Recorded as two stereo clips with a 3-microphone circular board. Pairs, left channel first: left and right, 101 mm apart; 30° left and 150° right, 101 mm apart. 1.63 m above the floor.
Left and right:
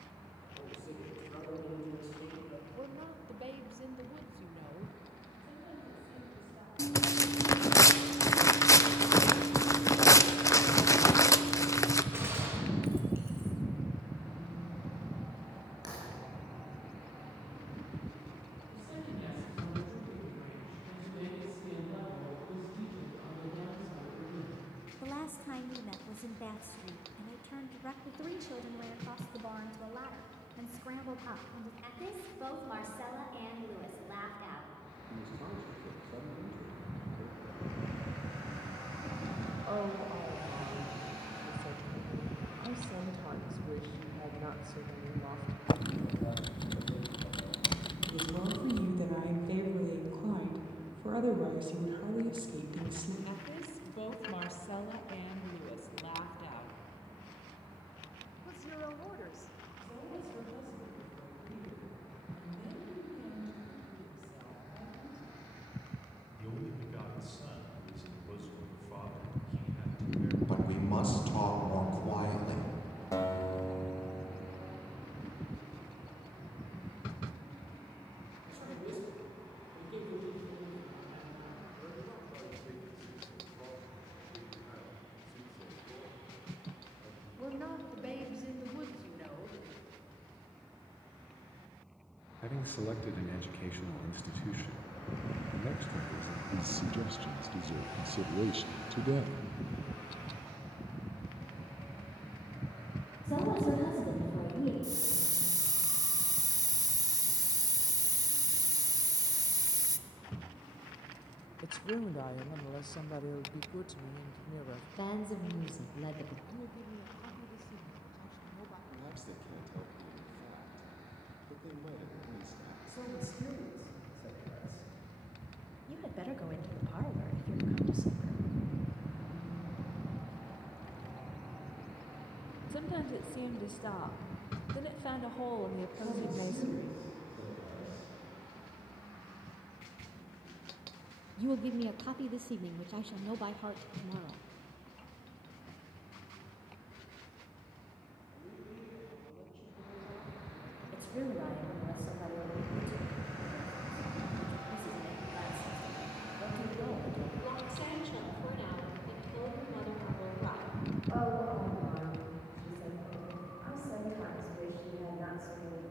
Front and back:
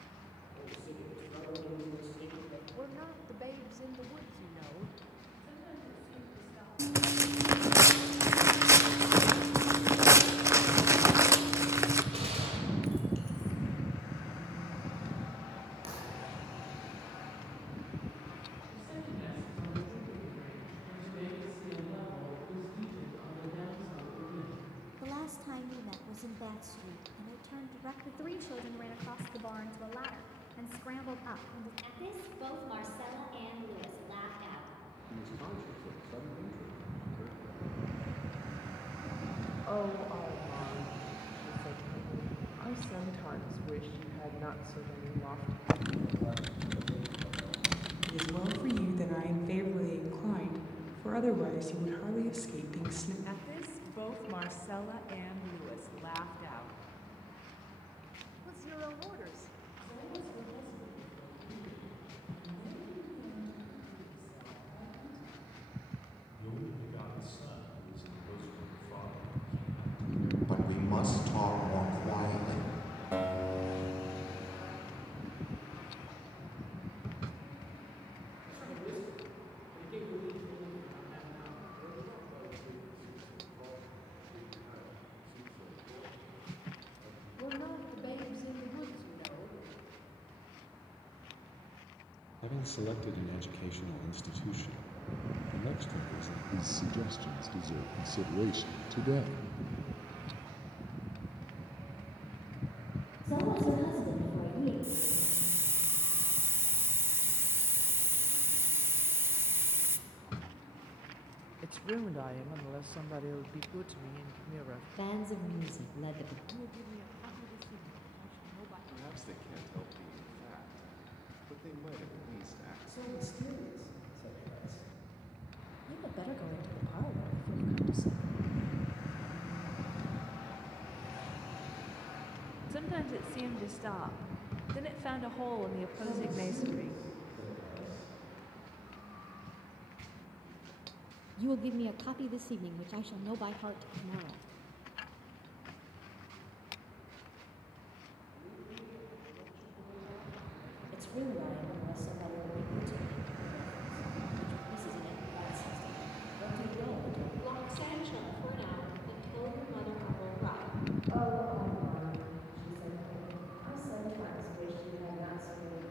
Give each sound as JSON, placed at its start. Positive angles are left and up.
{"t": 0.4, "sound": "a man speaking", "azimuth_deg": 30, "distance_m": 6.0}
{"t": 2.8, "sound": "a woman speaking", "azimuth_deg": -90, "distance_m": 1.2}
{"t": 5.4, "sound": "a woman speaking", "azimuth_deg": -65, "distance_m": 8.0}
{"t": 6.8, "sound": "tearing paper", "azimuth_deg": 150, "distance_m": 0.8}
{"t": 12.1, "sound": "a gunshot", "azimuth_deg": -155, "distance_m": 3.0}
{"t": 15.8, "sound": "writing", "azimuth_deg": -135, "distance_m": 8.5}
{"t": 18.7, "sound": "a woman speaking", "azimuth_deg": -70, "distance_m": 7.5}
{"t": 25.0, "sound": "a woman speaking", "azimuth_deg": 160, "distance_m": 1.0}
{"t": 28.1, "sound": "a woman speaking", "azimuth_deg": -40, "distance_m": 1.3}
{"t": 31.8, "sound": "a woman speaking", "azimuth_deg": -160, "distance_m": 4.5}
{"t": 35.1, "sound": "a man speaking", "azimuth_deg": -55, "distance_m": 2.5}
{"t": 39.7, "sound": "a woman speaking", "azimuth_deg": -50, "distance_m": 2.0}
{"t": 45.7, "sound": "typing on a keyboard", "azimuth_deg": 130, "distance_m": 0.5}
{"t": 48.1, "sound": "a woman speaking", "azimuth_deg": -55, "distance_m": 3.0}
{"t": 53.2, "sound": "a woman speaking", "azimuth_deg": 95, "distance_m": 2.0}
{"t": 58.5, "sound": "a woman speaking", "azimuth_deg": 150, "distance_m": 1.2}
{"t": 59.8, "sound": "a woman speaking", "azimuth_deg": -10, "distance_m": 8.0}
{"t": 66.4, "sound": "a man speaking", "azimuth_deg": 0, "distance_m": 6.5}
{"t": 70.5, "sound": "a man speaking", "azimuth_deg": 65, "distance_m": 4.0}
{"t": 73.1, "sound": "a guitar", "azimuth_deg": 145, "distance_m": 2.5}
{"t": 78.5, "sound": "a man speaking", "azimuth_deg": -70, "distance_m": 5.5}
{"t": 81.8, "sound": "a man speaking", "azimuth_deg": 180, "distance_m": 5.5}
{"t": 87.4, "sound": "a woman speaking", "azimuth_deg": -10, "distance_m": 3.5}
{"t": 92.4, "sound": "a man speaking", "azimuth_deg": 20, "distance_m": 1.4}
{"t": 96.5, "sound": "a man speaking", "azimuth_deg": -105, "distance_m": 0.9}
{"t": 103.2, "sound": "a woman speaking", "azimuth_deg": 50, "distance_m": 4.0}
{"t": 104.8, "sound": "a hiss", "azimuth_deg": -95, "distance_m": 1.0}
{"t": 111.6, "sound": "a woman speaking", "azimuth_deg": 135, "distance_m": 0.6}
{"t": 115.0, "sound": "a woman speaking", "azimuth_deg": 50, "distance_m": 1.0}
{"t": 116.5, "sound": "a woman speaking", "azimuth_deg": 140, "distance_m": 1.9}
{"t": 118.9, "sound": "a man speaking", "azimuth_deg": -70, "distance_m": 2.5}
{"t": 122.9, "sound": "a man speaking", "azimuth_deg": 20, "distance_m": 4.5}
{"t": 125.9, "sound": "a woman speaking", "azimuth_deg": -10, "distance_m": 2.0}
{"t": 132.7, "sound": "a woman speaking", "azimuth_deg": 130, "distance_m": 1.3}
{"t": 135.9, "sound": "a man speaking", "azimuth_deg": -120, "distance_m": 4.5}
{"t": 141.4, "sound": "a woman speaking", "azimuth_deg": -120, "distance_m": 0.7}
{"t": 148.3, "sound": "a woman speaking", "azimuth_deg": 175, "distance_m": 3.5}
{"t": 150.9, "sound": "a woman speaking", "azimuth_deg": -165, "distance_m": 4.0}
{"t": 157.4, "sound": "a woman speaking", "azimuth_deg": 65, "distance_m": 6.0}
{"t": 161.1, "sound": "a woman speaking", "azimuth_deg": -155, "distance_m": 9.0}